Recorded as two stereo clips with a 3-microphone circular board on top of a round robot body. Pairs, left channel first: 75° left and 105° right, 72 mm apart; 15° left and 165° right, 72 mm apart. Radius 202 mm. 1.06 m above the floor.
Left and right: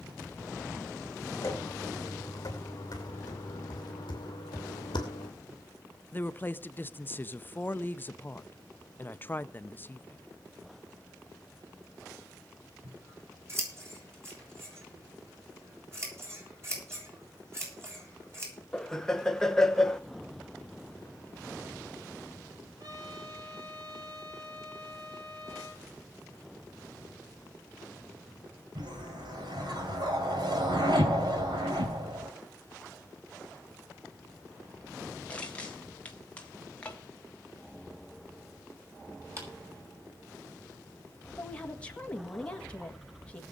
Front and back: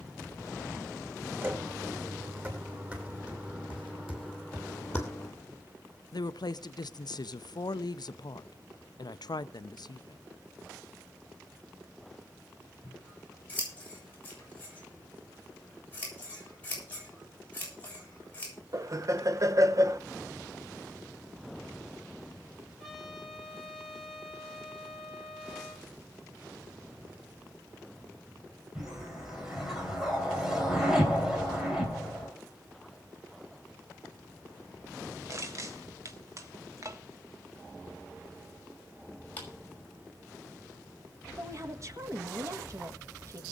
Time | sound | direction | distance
1.4 | footsteps | 130° left | 3 m
6.1 | a woman speaking | 15° left | 0.7 m
12.8 | scissors | 50° right | 7.5 m
18.7 | laughter | 155° left | 1.5 m
22.8 | a trumpet | 75° right | 10 m
28.8 | a whoosh | 85° right | 3.5 m
35.3 | crushing | 150° left | 0.6 m
39.4 | a clap | 55° right | 5.5 m
41.4 | a woman speaking | 150° left | 2 m